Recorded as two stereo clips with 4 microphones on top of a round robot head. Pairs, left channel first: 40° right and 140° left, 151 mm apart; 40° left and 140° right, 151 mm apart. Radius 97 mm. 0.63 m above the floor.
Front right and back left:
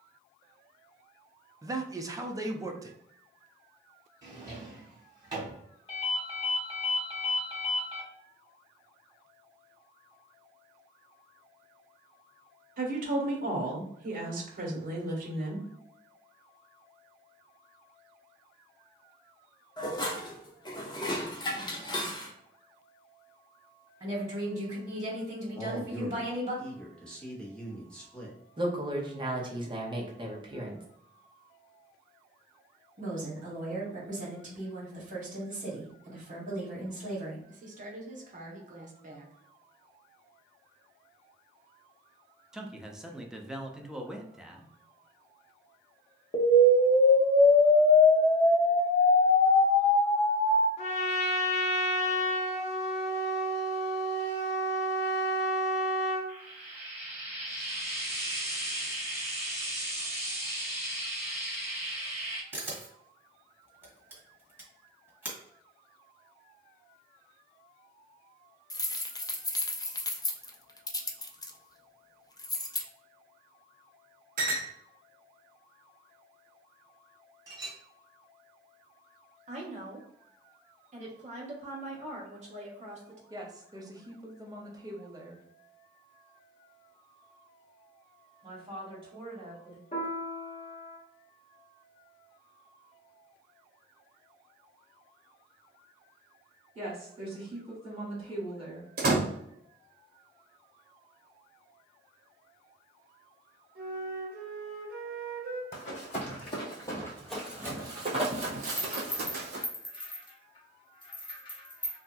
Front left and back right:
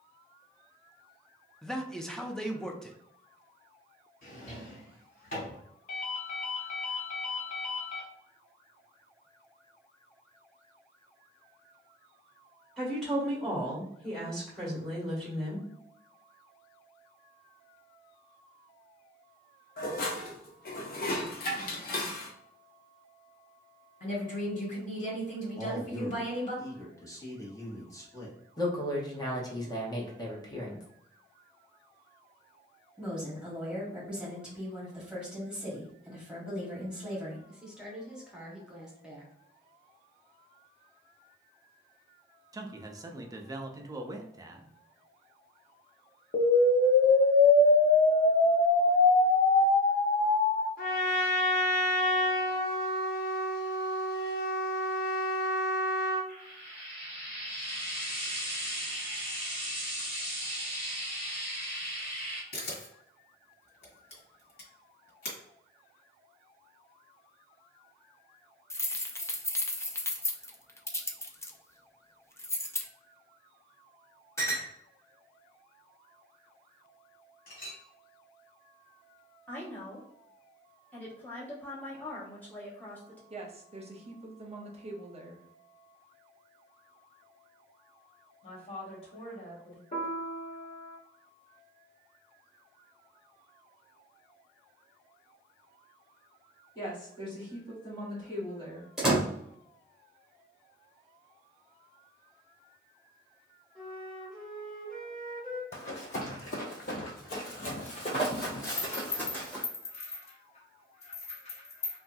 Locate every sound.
1.6 s a man speaking: 120° left, 0.6 m
4.2 s a drawer: 75° left, 1.7 m
5.9 s a ringtone: 10° left, 1.4 m
12.8 s a woman speaking: 125° left, 1.4 m
19.8 s dishes clattering: 20° left, 0.7 m
24.0 s a woman speaking: 80° left, 1.8 m
25.6 s a man speaking: 35° left, 1.2 m
28.6 s a woman speaking: 95° left, 1.1 m
33.0 s a woman speaking: 140° left, 1.8 m
37.5 s a woman speaking: 135° left, 1.0 m
42.5 s a man speaking: 140° right, 0.6 m
46.3 s an explosion: 10° left, 0.6 m
50.8 s a trumpet: 10° left, 0.8 m
56.3 s frying: 105° left, 1.8 m
62.5 s a camera shutter: 65° left, 1.4 m
68.7 s keys jangling: 10° right, 0.5 m
74.4 s a clink: 110° left, 1.3 m
77.5 s a clink: 75° left, 1.6 m
79.5 s a woman speaking: 115° left, 1.2 m
83.3 s a woman speaking: 165° right, 0.8 m
88.4 s a woman speaking: 85° left, 1.9 m
89.9 s a piano: straight ahead, 1.1 m
96.8 s a woman speaking: 95° left, 2.0 m
99.0 s a door slam: 135° left, 1.4 m
103.8 s a flute: 125° left, 1.4 m
105.7 s running footsteps: straight ahead, 1.3 m; by 109.6 s 125° left, 1.4 m
108.6 s a rattle: 10° left, 1.2 m